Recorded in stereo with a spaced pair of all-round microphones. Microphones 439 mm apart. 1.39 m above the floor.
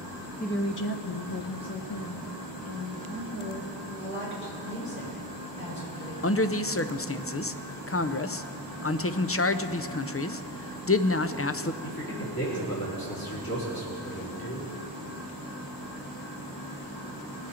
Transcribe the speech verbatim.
Be very gentle when that comes like that. Under these circumstances, Congress, on taking charge of these countries, did not ask the...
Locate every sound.
0.4 s a woman speaking: 20° left (ahead or behind), 1.0 m; by 3.8 s 45° left (ahead or behind), 4 m
4.0 s a woman speaking: 25° left (ahead or behind), 5.5 m
6.2 s a man speaking: 30° left (ahead or behind), 0.5 m
11.8 s a man speaking: 50° left (ahead or behind), 4 m